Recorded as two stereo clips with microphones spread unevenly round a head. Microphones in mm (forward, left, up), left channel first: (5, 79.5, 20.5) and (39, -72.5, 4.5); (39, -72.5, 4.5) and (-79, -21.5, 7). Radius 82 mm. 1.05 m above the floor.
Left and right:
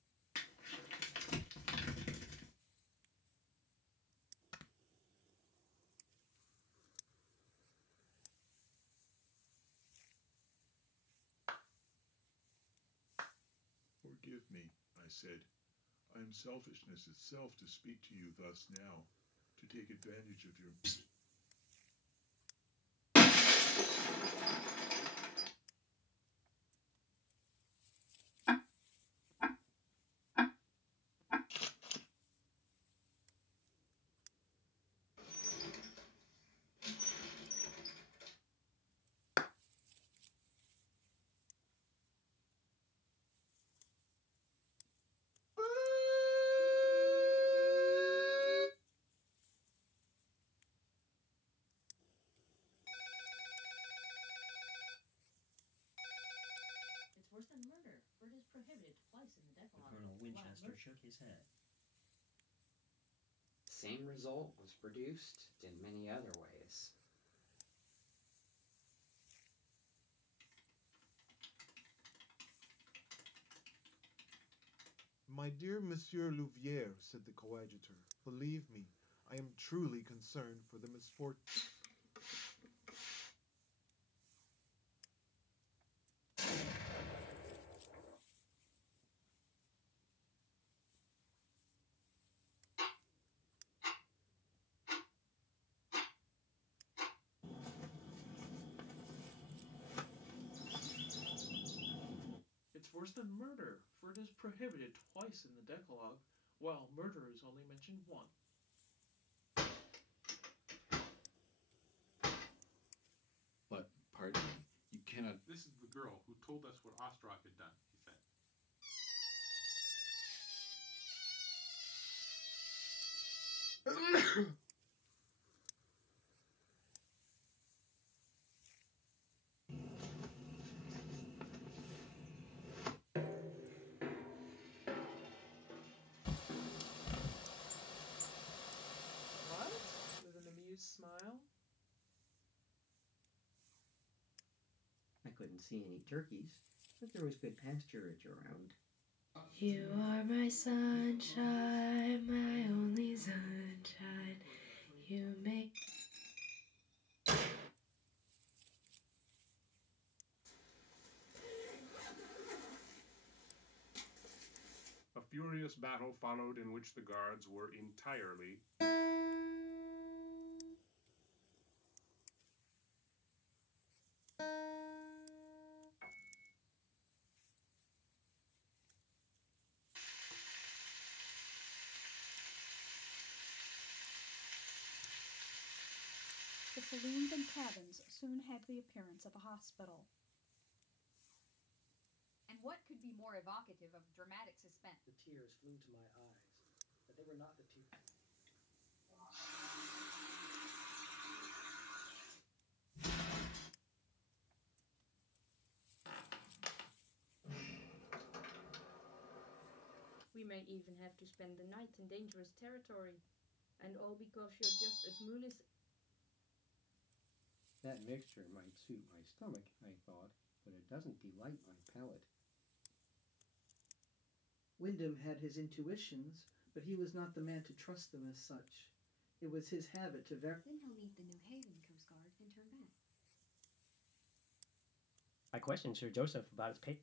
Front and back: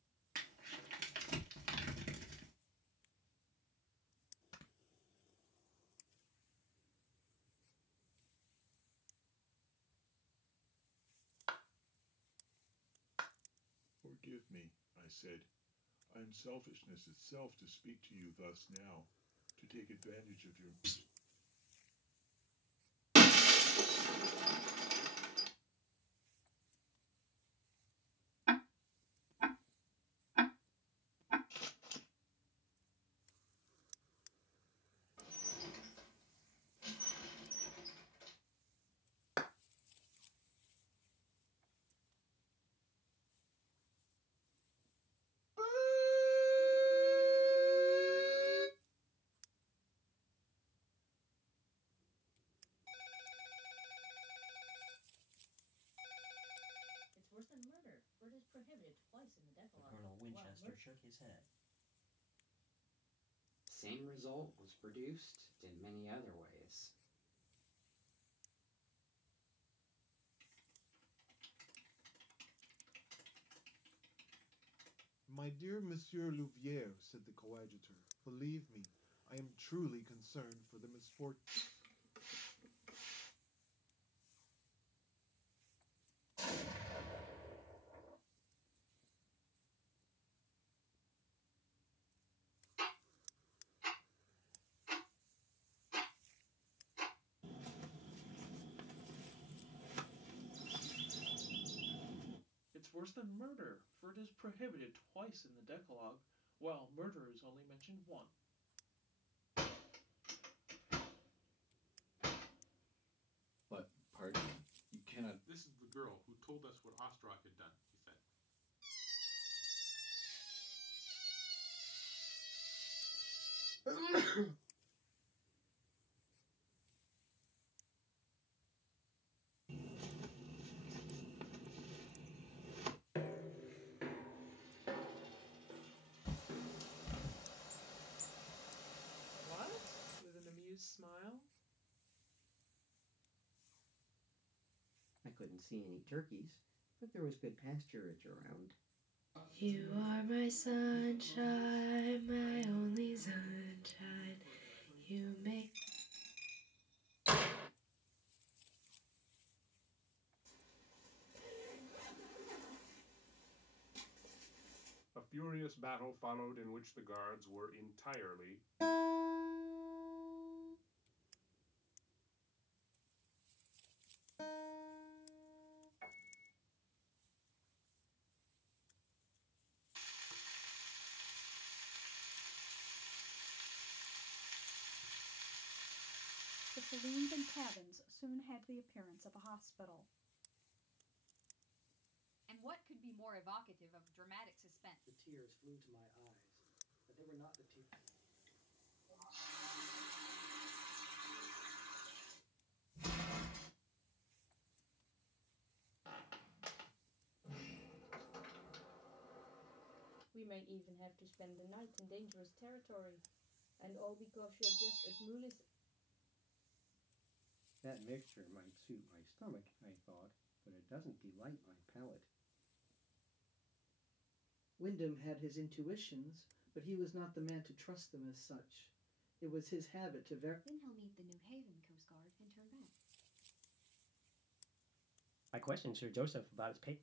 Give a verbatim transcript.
Forgive me, I said. I am selfishness itself to speak to you thus now, to take advantage of your... Worse than murder, for it is prohibited twice in the Decalogue. Colonel Winchester shook his head. Same result was produced in many other ways. My dear Monsieur Louviere, said the coadjutor, believe me, I am truly concerned for the misfortune. It's worse than murder, for it is prohibited twice in the Decalogue, while murder is only mentioned once. But, pardon me, you cannot... This is the girl who told us what Ostrog had done, he said. With an amused smile. I couldn't see any turkeys, but there was good pasturage around. You are my sunshine, my only sunshine. You make... A furious battle followed in which the guards were entirely... The saloons and cabins soon had the appearance of a hospital. And what could be more evocative of dramatic suspense? The tears flew to my eyes, but they were not the tears. We may even have to spend the night in dangerous territory, and all because you're just as mulish. That mixture might suit my stomach, I thought, but it doesn't delight my palate. Wyndham had his intuitions, but he was not the man to trust them as such. It was his habit to ver- Then he'll meet the New Haven Coast Guard and turn back. I questioned Sir Joseph about his pay-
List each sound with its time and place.
0.3 s crumpling: 150° left, 1.4 m
4.5 s snoring: 40° left, 0.7 m
11.5 s a clap: 150° right, 0.7 m
14.0 s a man speaking: 130° left, 1.3 m
20.8 s a clunk: 140° left, 3.5 m
23.1 s breaking glass: straight behind, 1.0 m
28.5 s ticking: 175° right, 0.6 m
31.5 s scissors: 50° left, 0.7 m
35.2 s dishes clattering: 80° left, 1.7 m
39.4 s a clap: 70° left, 0.8 m
45.6 s a scream: 170° right, 1.9 m
52.9 s a ringtone: 95° left, 0.9 m
57.1 s a woman speaking: 100° left, 3 m
59.8 s a man speaking: 85° left, 3.5 m
63.7 s a man speaking: 105° left, 1.3 m
70.4 s writing: 115° left, 2 m
75.3 s a man speaking: 30° left, 0.6 m
81.5 s a splash: 135° left, 0.7 m
86.4 s an explosion: 90° left, 1.4 m
92.8 s ticking: 130° left, 3 m
97.4 s a bird: 175° left, 0.9 m
102.7 s a woman speaking: 130° left, 1.7 m
109.6 s a door slam: 110° left, 2 m
113.7 s a man speaking: 80° left, 0.8 m
115.5 s a man speaking: 170° right, 2 m
118.8 s a squeak: 145° left, 2 m
123.9 s a sneeze: 100° left, 0.6 m
129.7 s a bird: 170° right, 0.8 m
133.2 s footsteps: 35° right, 1.0 m; by 137.2 s 170° left, 2 m
136.2 s a bird: 45° left, 0.6 m
139.4 s a woman speaking: 175° left, 1.5 m
145.2 s a man speaking: 130° left, 0.9 m
149.3 s singing: 140° left, 2 m
155.7 s a dropped coin: 165° right, 1.8 m
157.3 s a gunshot: 125° right, 0.6 m
160.4 s a zipper: 115° left, 1.4 m
165.2 s a man speaking: 80° left, 1.1 m
168.8 s a guitar: 85° left, 3 m
174.4 s a guitar: 40° left, 0.6 m
176.0 s a piano: 130° left, 3.5 m
179.9 s frying: 160° right, 1.5 m
186.8 s a woman speaking: 115° left, 0.6 m
192.5 s a woman speaking: 170° left, 0.9 m
195.1 s a man speaking: 120° left, 2.5 m
197.9 s a running tap: 155° right, 1.4 m
202.9 s an explosion: 100° left, 3.5 m
206.1 s a squeak: 80° left, 1.1 m
207.4 s a sliding door: 65° left, 0.8 m
210.3 s a woman speaking: 90° left, 1.2 m
214.6 s a bell: 165° left, 0.6 m
217.8 s a man speaking: 110° left, 0.6 m
224.8 s a man speaking: 130° left, 1.5 m
230.7 s a woman speaking: 130° left, 1.5 m
235.5 s a man speaking: 150° left, 0.5 m